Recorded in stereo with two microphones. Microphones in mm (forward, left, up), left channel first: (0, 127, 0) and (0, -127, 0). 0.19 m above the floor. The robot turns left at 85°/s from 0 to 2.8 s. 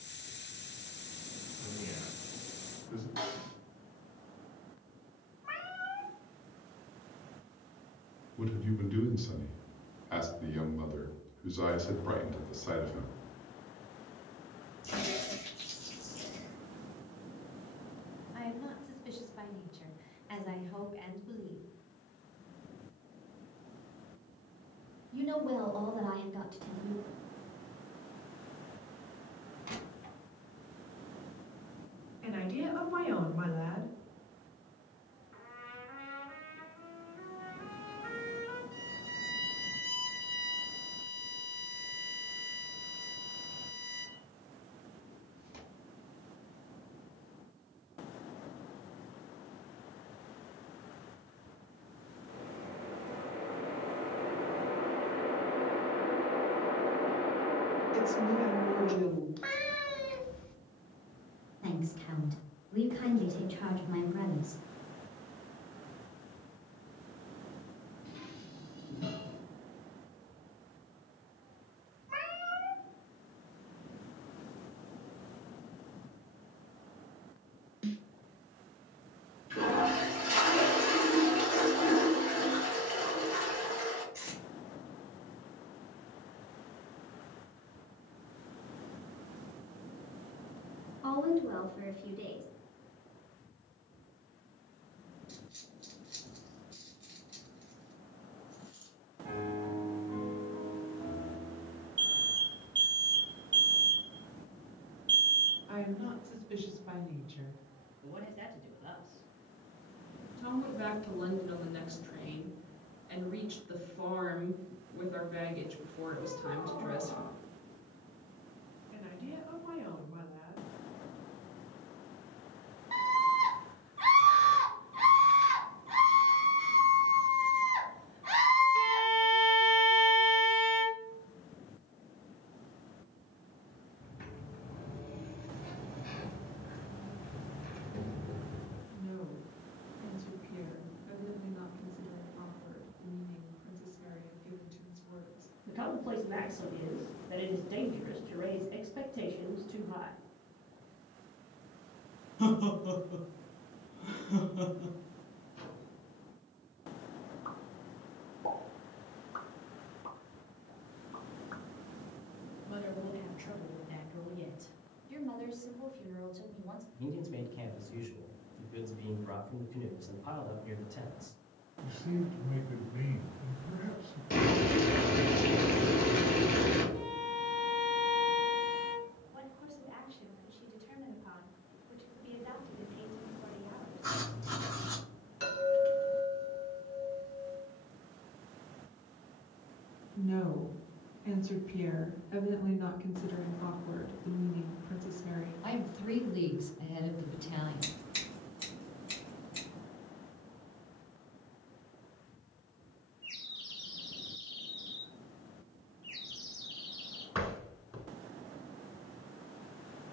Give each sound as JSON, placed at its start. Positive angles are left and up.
{"t": 1.6, "sound": "a man speaking", "side_deg": -10, "distance_m": 1.6}
{"t": 3.2, "sound": "a snare drum", "side_deg": -40, "distance_m": 1.8}
{"t": 5.4, "sound": "a cat meowing", "side_deg": 25, "distance_m": 2.5}
{"t": 8.4, "sound": "a man speaking", "side_deg": 0, "distance_m": 1.5}
{"t": 14.8, "sound": "a crack", "side_deg": 25, "distance_m": 2.0}
{"t": 18.3, "sound": "a woman speaking", "side_deg": 0, "distance_m": 1.2}
{"t": 25.1, "sound": "a woman speaking", "side_deg": -20, "distance_m": 1.3}
{"t": 29.6, "sound": "crushing", "side_deg": -35, "distance_m": 0.9}
{"t": 32.2, "sound": "a woman speaking", "side_deg": -5, "distance_m": 2.0}
{"t": 35.3, "sound": "a trumpet", "side_deg": -50, "distance_m": 1.9}
{"t": 38.7, "sound": "a violin", "side_deg": -45, "distance_m": 1.1}
{"t": 45.4, "sound": "tearing paper", "side_deg": -40, "distance_m": 1.1}
{"t": 52.3, "sound": "a whoosh", "side_deg": 40, "distance_m": 2.0}
{"t": 57.9, "sound": "a woman speaking", "side_deg": 0, "distance_m": 1.1}
{"t": 59.4, "sound": "a cat meowing", "side_deg": 5, "distance_m": 0.6}
{"t": 61.6, "sound": "a woman speaking", "side_deg": -35, "distance_m": 1.8}
{"t": 68.0, "sound": "dishes clattering", "side_deg": 40, "distance_m": 1.2}
{"t": 72.1, "sound": "a cat meowing", "side_deg": -35, "distance_m": 1.0}
{"t": 77.8, "sound": "a snare drum", "side_deg": -55, "distance_m": 0.6}
{"t": 79.5, "sound": "a toilet flushing", "side_deg": 25, "distance_m": 2.0}
{"t": 84.1, "sound": "tape being pulled", "side_deg": -10, "distance_m": 1.4}
{"t": 91.0, "sound": "a woman speaking", "side_deg": 15, "distance_m": 2.0}
{"t": 95.3, "sound": "a dropped coin", "side_deg": -45, "distance_m": 1.4}
{"t": 99.2, "sound": "a piano", "side_deg": -10, "distance_m": 1.1}
{"t": 102.0, "sound": "an alarm", "side_deg": -45, "distance_m": 0.9}
{"t": 105.7, "sound": "a woman speaking", "side_deg": -25, "distance_m": 1.6}
{"t": 108.0, "sound": "a man speaking", "side_deg": -30, "distance_m": 1.1}
{"t": 110.4, "sound": "a woman speaking", "side_deg": -45, "distance_m": 1.5}
{"t": 116.2, "sound": "a squeak", "side_deg": -90, "distance_m": 1.3}
{"t": 118.9, "sound": "a woman speaking", "side_deg": -25, "distance_m": 1.4}
{"t": 122.9, "sound": "a scream", "side_deg": -25, "distance_m": 1.2}
{"t": 128.8, "sound": "a violin", "side_deg": -65, "distance_m": 0.5}
{"t": 134.0, "sound": "a sliding door", "side_deg": 35, "distance_m": 0.7}
{"t": 138.9, "sound": "a woman speaking", "side_deg": -45, "distance_m": 1.8}
{"t": 145.7, "sound": "a man speaking", "side_deg": -20, "distance_m": 1.2}
{"t": 152.4, "sound": "laughter", "side_deg": 25, "distance_m": 1.2}
{"t": 155.6, "sound": "a microwave", "side_deg": -25, "distance_m": 1.8}
{"t": 157.4, "sound": "a pop", "side_deg": 60, "distance_m": 0.8}
{"t": 162.7, "sound": "a woman speaking", "side_deg": 30, "distance_m": 1.2}
{"t": 165.1, "sound": "a woman speaking", "side_deg": 0, "distance_m": 1.6}
{"t": 166.9, "sound": "a man speaking", "side_deg": 15, "distance_m": 1.2}
{"t": 171.8, "sound": "a man speaking", "side_deg": -50, "distance_m": 2.0}
{"t": 174.3, "sound": "boiling", "side_deg": 35, "distance_m": 1.2}
{"t": 176.9, "sound": "a violin", "side_deg": -15, "distance_m": 1.5}
{"t": 179.3, "sound": "a woman speaking", "side_deg": -25, "distance_m": 1.7}
{"t": 184.0, "sound": "writing", "side_deg": 10, "distance_m": 2.0}
{"t": 185.4, "sound": "a chime", "side_deg": 40, "distance_m": 2.0}
{"t": 190.2, "sound": "a woman speaking", "side_deg": 30, "distance_m": 1.1}
{"t": 195.6, "sound": "a woman speaking", "side_deg": 20, "distance_m": 1.0}
{"t": 197.8, "sound": "scissors", "side_deg": 20, "distance_m": 1.9}
{"t": 203.2, "sound": "a bird", "side_deg": 45, "distance_m": 1.5}
{"t": 207.3, "sound": "a door slam", "side_deg": -10, "distance_m": 1.4}